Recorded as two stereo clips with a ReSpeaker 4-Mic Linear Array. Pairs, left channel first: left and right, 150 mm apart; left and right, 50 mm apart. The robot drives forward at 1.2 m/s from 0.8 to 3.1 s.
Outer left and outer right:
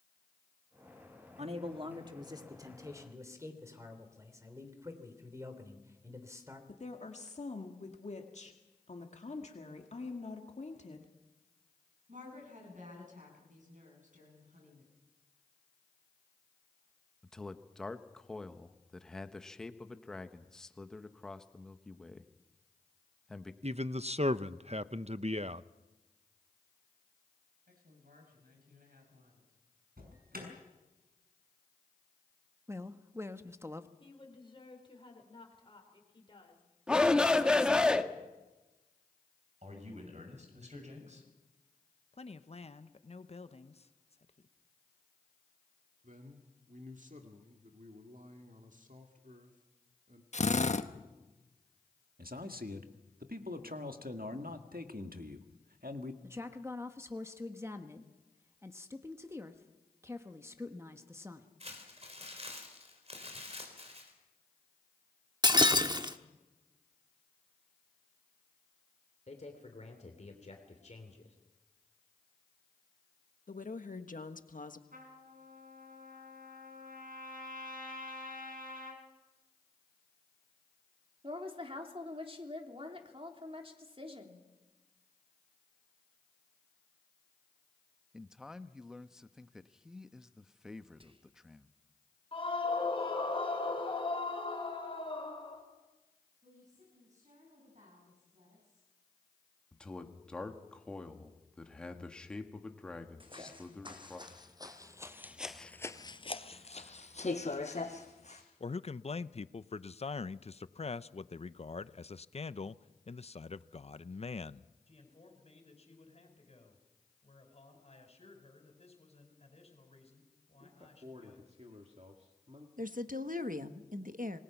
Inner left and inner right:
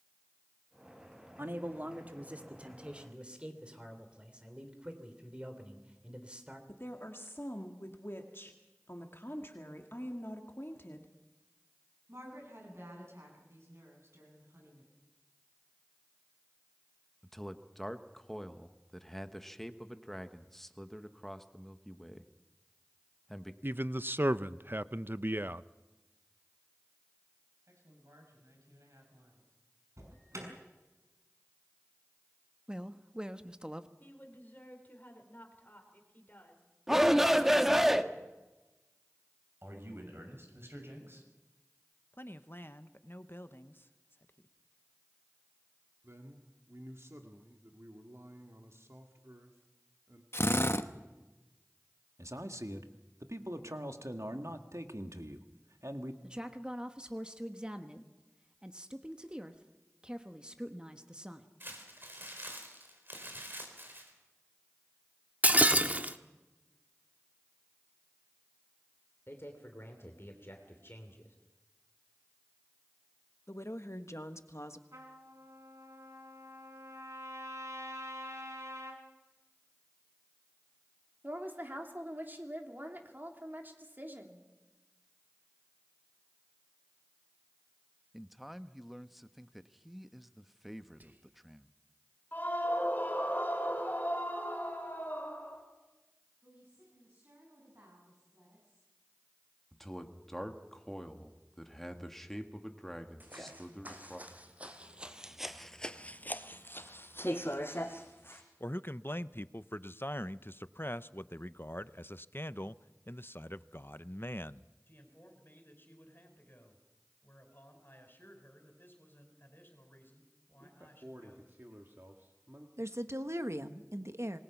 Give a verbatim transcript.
Unable longer to resist the temptation to escape this horrible place, I leaped quickly through the opening into the stark... But there are some with which, on the contrary, I am not acquainted. Margaret had a bad attack of these nerves during her honeymoon. Until a dark coil that had the shape of a dragon slithered across the Milky Way. And be even the servant happened to be out. Excellent march of nineteen and a half miles. Well, where's Mister Love? He would deserve to have it knocked off if he does. Who knows this way? Are you in earnest, Mister Jenks? Plenty of land, but no buildings, said he. Then we knew suddenly that we were lying on a soft earth and... As I see it, the people of Charleston are not taking to you, and we... The tracker got off his horse to examine it, and stooping to the earth, carefully scrutinized the sign. They take for granted the objective changes. The widow heard John's plausible... Nor was the household in which she lived one that called for much decision. In time, he learns to think that he is the favorite of the tram. Will you sit in the stern or the bow, Missus Lettuce? Until a dark coil that had the shape of a dragon slithered across. Take photograph. Or who can blame people for desiring to suppress what they regard as a scandal in the sight of God and man? She informed me that she would have to go, whereupon I assured her that this was an additional reason why I should afford to conceal ourselves. There's a delirium in the air.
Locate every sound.
1.4 s a man speaking: 45° right (ahead or behind), 1.5 m; by 6.6 s 20° right (ahead or behind), 3.5 m
6.7 s a woman speaking: 50° left (ahead or behind), 1.9 m
12.1 s a woman speaking: 55° right (ahead or behind), 9 m
17.2 s a man speaking: 5° left (ahead or behind), 1.2 m
23.6 s a man speaking: 45° right (ahead or behind), 0.6 m
27.7 s a man speaking: 80° right, 7.5 m
30.0 s an alarm: 80° right, 6 m
32.7 s a man speaking: 15° right (ahead or behind), 1.0 m
34.0 s a woman speaking: 35° left (ahead or behind), 4 m
36.9 s a shout: 5° right (ahead or behind), 1.6 m
39.6 s a man speaking: 50° right (ahead or behind), 6.5 m
42.1 s a woman speaking: 45° left (ahead or behind), 1.1 m
46.0 s a man speaking: 60° right (ahead or behind), 1.9 m
50.3 s a drill: 50° left (ahead or behind), 1.0 m
52.2 s a man speaking: 75° right (ahead or behind), 1.7 m
56.2 s a woman speaking: 20° right (ahead or behind), 1.3 m
61.6 s crumpling: 45° right (ahead or behind), 4 m
65.4 s breaking glass: 30° right (ahead or behind), 1.1 m
69.3 s a man speaking: 50° left (ahead or behind), 3 m
73.5 s a woman speaking: 65° left (ahead or behind), 1.4 m
74.9 s a trumpet: 70° right (ahead or behind), 4 m
81.2 s a woman speaking: 40° right (ahead or behind), 3 m
88.1 s a man speaking: 5° right (ahead or behind), 0.9 m
91.0 s whispering: 35° right (ahead or behind), 0.7 m
92.3 s a scream: 35° left (ahead or behind), 5 m
96.4 s a woman speaking: 50° right (ahead or behind), 7.5 m
99.7 s a man speaking: 5° left (ahead or behind), 1.8 m
103.2 s footsteps: 35° right (ahead or behind), 3.5 m; by 108.4 s 45° left (ahead or behind), 3.5 m
108.6 s a man speaking: 45° left (ahead or behind), 0.6 m
114.9 s a man speaking: 45° left (ahead or behind), 5 m
120.6 s a man speaking: 45° right (ahead or behind), 1.9 m
122.8 s a woman speaking: 65° right (ahead or behind), 1.2 m